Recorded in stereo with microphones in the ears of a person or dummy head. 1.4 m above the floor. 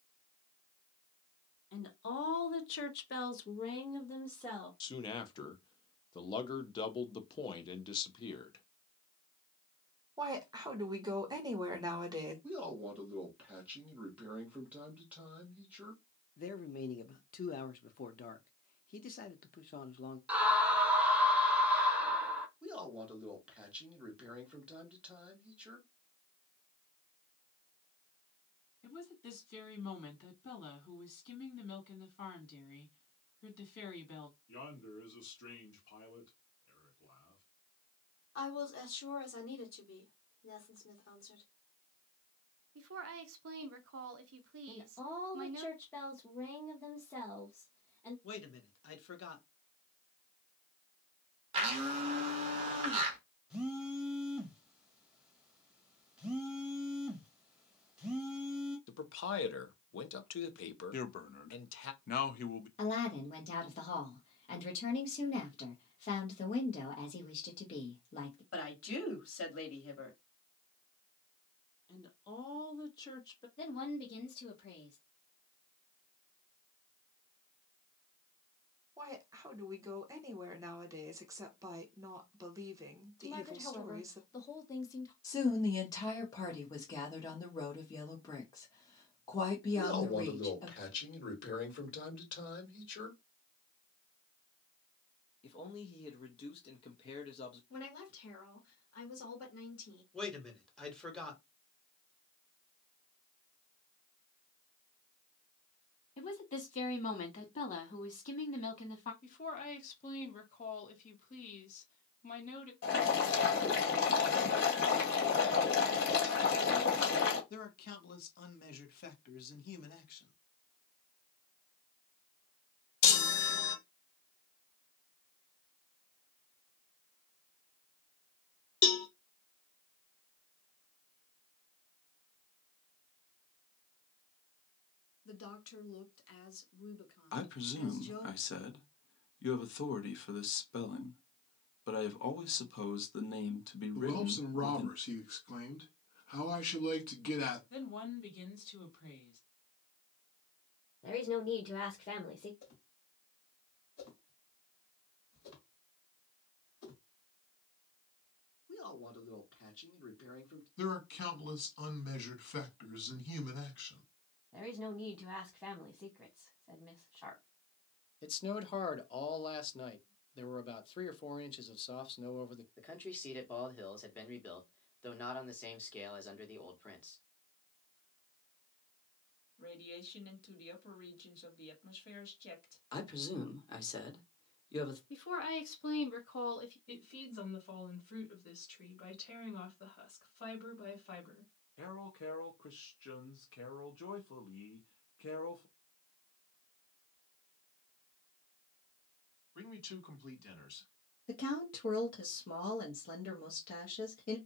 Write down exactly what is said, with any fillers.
And all the church bells rang of themselves. Soon after, the lugger doubled the point and disappeared. Why, how do we go anywhere nowadays? We all want a little patching and repairing from time to time, he chirped. There remaining about two hours before dark, he decided to push on as long... We all want a little patching and repairing from time to time, he chirped. It was at this very moment that Bella, who was skimming the milk in the farm dairy, heard the ferry bell. Yonder is a strange pilot, Eric laughed. I was as sure as I needed to be, Nathan Smith answered. Before I explain, recall, if you please... And all the no- church bells rang of themselves, and... Wait a minute, I'd forgotten. The proprietor went up to the paper... Here, Bernard. And tapped... Now he will be... Aladdin went out of the hall, and returning soon after, found the window as he wished it to be, like... The... But I do, said Lady Hibbert. And all the church... Be- then one begins to appraise. Why, how do we go anywhere nowadays except by not believing the Margaret, evil however, stories of... The whole thing seemed... Soon the entire party was gathered on the road of yellow bricks, quite beyond the reach of... We all want a little of... patching and repairing from time to time, he chirped. If only he had reduced and compared his obs... When I left Harrow, I was all but nineteen. Wait a minute, I'd forgotten. It was at this very moment that Bella, who was skimming the milk in the farm... Before I explain, recall, if you please, my note... There are countless unmeasured factors in human action. The doctor looked as rubicund. I presume, I said, you have authority for this spelling, but I have always supposed the name to be written... Wolves and robbers, he exclaimed. How I should like to get at... Then one begins to appraise. There is no need to ask family, see? We all want a little patching and repairing from... There are countless unmeasured factors in human action. There is no need to ask family secrets, said Miss Sharp. It snowed hard all last night. There were about three or four inches of soft snow over the... The country seat at Bald Hills had been rebuilt, though not on the same scale as under the old prince. Radiation into the upper regions of the atmosphere is checked. I presume, I said, you have a... Th- Before I explain, recall, if it feeds on the fallen fruit of this tree by tearing off the husk, fiber by fiber. Carol, carol, Christians, carol joyfully, carol... Bring me two complete dinners. The Count twirled his small and slender mustaches in...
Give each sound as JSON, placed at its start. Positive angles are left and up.
{"t": 1.7, "sound": "a woman speaking", "side_deg": 70, "distance_m": 1.1}
{"t": 4.8, "sound": "a man speaking", "side_deg": 25, "distance_m": 0.5}
{"t": 10.2, "sound": "a woman speaking", "side_deg": -20, "distance_m": 0.5}
{"t": 12.4, "sound": "a man speaking", "side_deg": -10, "distance_m": 1.0}
{"t": 16.4, "sound": "a man speaking", "side_deg": 45, "distance_m": 0.5}
{"t": 20.3, "sound": "a scream", "side_deg": -10, "distance_m": 0.5}
{"t": 22.6, "sound": "a man speaking", "side_deg": -5, "distance_m": 1.2}
{"t": 28.8, "sound": "a woman speaking", "side_deg": 65, "distance_m": 2.0}
{"t": 34.5, "sound": "a man speaking", "side_deg": 65, "distance_m": 1.4}
{"t": 38.4, "sound": "a woman speaking", "side_deg": 70, "distance_m": 1.3}
{"t": 42.8, "sound": "a woman speaking", "side_deg": -80, "distance_m": 0.6}
{"t": 44.7, "sound": "a woman speaking", "side_deg": 10, "distance_m": 0.8}
{"t": 48.2, "sound": "a man speaking", "side_deg": 75, "distance_m": 0.9}
{"t": 51.5, "sound": "a blender", "side_deg": -35, "distance_m": 0.6}
{"t": 53.5, "sound": "a phone buzzing", "side_deg": 0, "distance_m": 0.6}
{"t": 58.9, "sound": "a man speaking", "side_deg": 75, "distance_m": 0.7}
{"t": 60.9, "sound": "a man speaking", "side_deg": 50, "distance_m": 0.6}
{"t": 62.8, "sound": "a woman speaking", "side_deg": 35, "distance_m": 0.9}
{"t": 68.5, "sound": "a woman speaking", "side_deg": 80, "distance_m": 1.7}
{"t": 71.9, "sound": "a woman speaking", "side_deg": 25, "distance_m": 0.9}
{"t": 73.6, "sound": "a woman speaking", "side_deg": 40, "distance_m": 1.1}
{"t": 79.0, "sound": "a woman speaking", "side_deg": -15, "distance_m": 0.8}
{"t": 83.2, "sound": "a woman speaking", "side_deg": 20, "distance_m": 0.9}
{"t": 85.2, "sound": "a woman speaking", "side_deg": 20, "distance_m": 0.8}
{"t": 89.8, "sound": "a man speaking", "side_deg": 65, "distance_m": 1.7}
{"t": 95.4, "sound": "a man speaking", "side_deg": 35, "distance_m": 0.6}
{"t": 97.7, "sound": "a woman speaking", "side_deg": 85, "distance_m": 1.4}
{"t": 100.1, "sound": "a man speaking", "side_deg": 0, "distance_m": 1.2}
{"t": 106.2, "sound": "a woman speaking", "side_deg": 45, "distance_m": 1.3}
{"t": 109.2, "sound": "a woman speaking", "side_deg": 45, "distance_m": 1.1}
{"t": 112.8, "sound": "boiling", "side_deg": 70, "distance_m": 1.9}
{"t": 117.5, "sound": "a man speaking", "side_deg": 50, "distance_m": 1.1}
{"t": 123.0, "sound": "a chime", "side_deg": 60, "distance_m": 1.8}
{"t": 128.8, "sound": "a cowbell", "side_deg": 55, "distance_m": 0.8}
{"t": 135.2, "sound": "a woman speaking", "side_deg": 80, "distance_m": 1.0}
{"t": 137.3, "sound": "a man speaking", "side_deg": 70, "distance_m": 0.9}
{"t": 143.9, "sound": "a man speaking", "side_deg": 50, "distance_m": 1.6}
{"t": 147.7, "sound": "a woman speaking", "side_deg": 70, "distance_m": 1.9}
{"t": 151.0, "sound": "a woman speaking", "side_deg": 30, "distance_m": 0.7}
{"t": 152.6, "sound": "a whoosh", "side_deg": 55, "distance_m": 1.8}
{"t": 158.7, "sound": "a man speaking", "side_deg": 80, "distance_m": 1.3}
{"t": 160.8, "sound": "a man speaking", "side_deg": 65, "distance_m": 2.0}
{"t": 164.5, "sound": "a woman speaking", "side_deg": 5, "distance_m": 0.7}
{"t": 168.2, "sound": "a man speaking", "side_deg": 30, "distance_m": 0.5}
{"t": 172.8, "sound": "a man speaking", "side_deg": 10, "distance_m": 1.1}
{"t": 179.6, "sound": "a woman speaking", "side_deg": 55, "distance_m": 1.6}
{"t": 182.9, "sound": "a man speaking", "side_deg": 25, "distance_m": 1.2}
{"t": 185.1, "sound": "a woman speaking", "side_deg": 70, "distance_m": 1.2}
{"t": 186.9, "sound": "a woman speaking", "side_deg": 55, "distance_m": 1.4}
{"t": 191.8, "sound": "a man speaking", "side_deg": 70, "distance_m": 0.7}
{"t": 199.6, "sound": "a man speaking", "side_deg": 60, "distance_m": 1.9}
{"t": 201.3, "sound": "a woman speaking", "side_deg": 50, "distance_m": 1.0}